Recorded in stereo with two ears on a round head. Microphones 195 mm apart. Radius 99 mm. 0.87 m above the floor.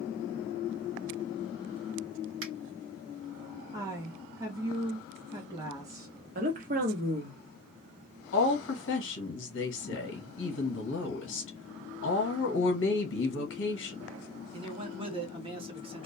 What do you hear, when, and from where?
2.4 s a finger snap: 70° right (ahead or behind), 1.4 m
3.7 s a woman speaking: 15° right (ahead or behind), 0.7 m
6.3 s a woman speaking: 40° right (ahead or behind), 0.9 m
8.3 s a woman speaking: 55° left (ahead or behind), 1.1 m
14.5 s a man speaking: 25° right (ahead or behind), 0.9 m